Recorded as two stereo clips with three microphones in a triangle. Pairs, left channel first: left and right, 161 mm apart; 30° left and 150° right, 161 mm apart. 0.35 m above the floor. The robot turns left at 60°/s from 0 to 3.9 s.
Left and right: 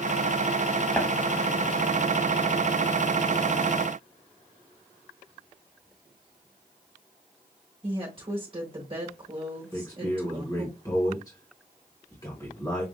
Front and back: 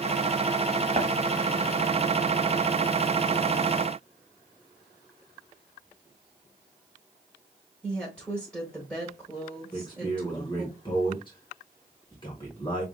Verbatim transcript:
He had twisted the bedclothes Shakespeare into was a great poet. He can be liked.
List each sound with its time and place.
1.0 s tapping: 170° left, 1.2 m; by 1.1 s 160° left, 1.2 m
7.8 s a woman speaking: 50° right, 1.1 m
9.7 s a man speaking: 45° left, 1.1 m